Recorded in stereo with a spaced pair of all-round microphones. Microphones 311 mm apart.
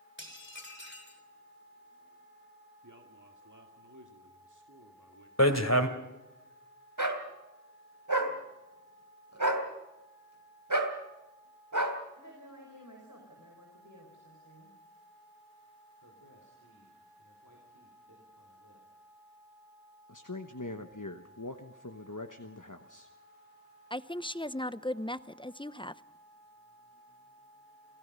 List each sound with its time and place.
0.2 s dishes clattering: 35° left (ahead or behind), 3 m
2.8 s a man speaking: 70° right (ahead or behind), 2.5 m
5.4 s hammering: 55° left (ahead or behind), 2.5 m
7.0 s a dog barking: 70° right (ahead or behind), 2.5 m
12.2 s a woman speaking: 65° right (ahead or behind), 5 m
16.0 s a man speaking: 75° right (ahead or behind), 4.5 m
20.1 s a man speaking: 75° left (ahead or behind), 1.2 m
23.9 s a woman speaking: 15° left (ahead or behind), 0.6 m